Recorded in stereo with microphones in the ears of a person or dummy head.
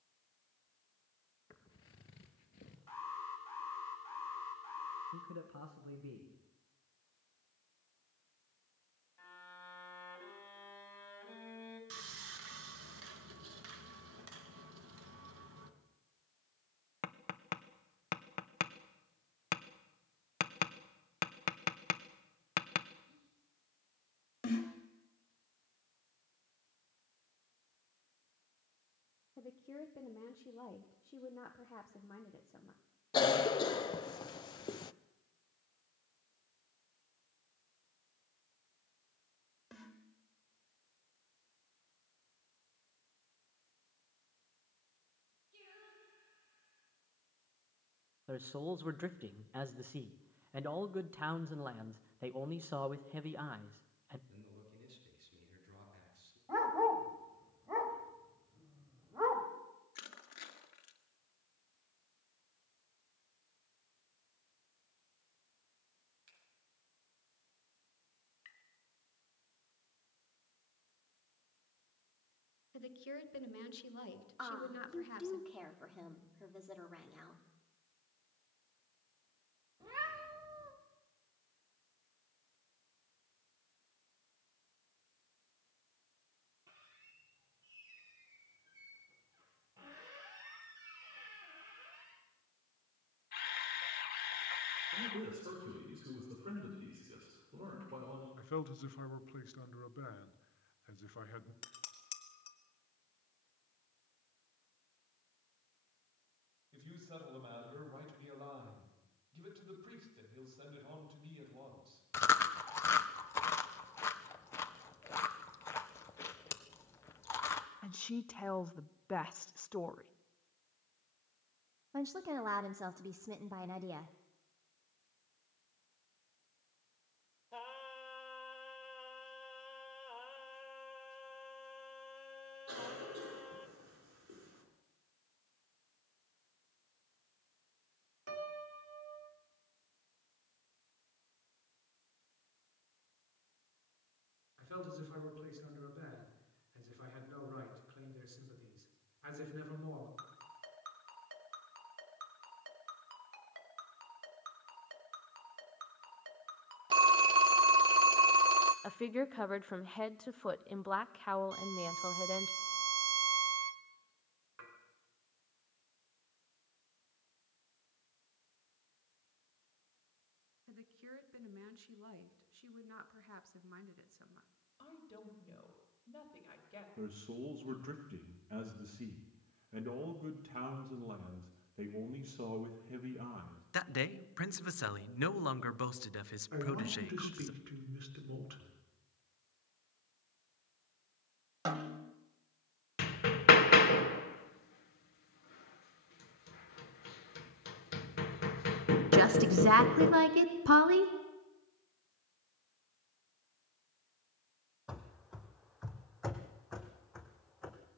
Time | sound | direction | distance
1.5 | footsteps | 25° left (ahead or behind) | 2.0 m
2.9 | an alarm | 10° left (ahead or behind) | 6.5 m
5.1 | a man speaking | 85° right | 1.6 m
9.2 | a violin | 10° left (ahead or behind) | 6 m
11.9 | sawing | 75° right (ahead or behind) | 1.9 m
17.0 | tapping | 35° left (ahead or behind) | 0.9 m
23.1 | whispering | 55° right (ahead or behind) | 3.5 m
24.4 | a snare drum | 40° left (ahead or behind) | 3 m
29.4 | a woman speaking | 15° left (ahead or behind) | 1.4 m
33.1 | a cough | 25° left (ahead or behind) | 0.8 m
39.7 | a snare drum | centre (ahead or behind) | 2.5 m
45.5 | singing | 50° right (ahead or behind) | 9.5 m
48.3 | a man speaking | 10° right (ahead or behind) | 1.3 m
54.3 | a man speaking | 55° right (ahead or behind) | 3.5 m
56.5 | a dog barking | 15° right (ahead or behind) | 3.5 m
60.0 | crushing | 55° left (ahead or behind) | 1.8 m
66.3 | a finger snap | 60° right (ahead or behind) | 7 m
68.5 | tapping | 45° left (ahead or behind) | 2.5 m
72.7 | a woman speaking | 60° left (ahead or behind) | 1.7 m
74.4 | a woman speaking | centre (ahead or behind) | 3.5 m
79.8 | a cat meowing | 25° right (ahead or behind) | 3.5 m
86.7 | a squeak | 15° right (ahead or behind) | 9 m
93.3 | a camera shutter | 55° left (ahead or behind) | 1.7 m
94.9 | a man speaking | 30° right (ahead or behind) | 7 m
98.4 | a man speaking | 55° left (ahead or behind) | 1.2 m
101.6 | dishes clattering | 30° left (ahead or behind) | 1.7 m
106.7 | a man speaking | 30° right (ahead or behind) | 9.5 m
112.1 | chewing | 15° left (ahead or behind) | 1.3 m
117.8 | a woman speaking | 10° left (ahead or behind) | 0.6 m
121.9 | a woman speaking | 20° right (ahead or behind) | 0.8 m
127.5 | singing | 5° left (ahead or behind) | 1.5 m
132.7 | a cough | 90° right | 5.5 m
138.3 | a piano | 65° right (ahead or behind) | 2.5 m
144.6 | a man speaking | 80° right | 5.5 m
150.2 | a ringtone | 75° right (ahead or behind) | 3.5 m
156.9 | a phone ringing | 25° right (ahead or behind) | 0.5 m
158.8 | a woman speaking | centre (ahead or behind) | 0.7 m
161.5 | a violin | 80° right | 0.8 m
164.6 | dishes clattering | 80° right | 5 m
170.7 | a woman speaking | 70° right (ahead or behind) | 1.4 m
174.8 | a woman speaking | 25° left (ahead or behind) | 3.5 m
177.0 | a man speaking | 35° right (ahead or behind) | 2.5 m
183.7 | a man speaking | 75° left (ahead or behind) | 0.7 m
186.5 | a man speaking | 65° right (ahead or behind) | 4 m
191.7 | a snare drum | 20° right (ahead or behind) | 1.5 m
193.0 | hammering | 55° left (ahead or behind) | 0.7 m
199.1 | a woman speaking | 70° right (ahead or behind) | 0.7 m
204.9 | running footsteps | 5° right (ahead or behind) | 2.5 m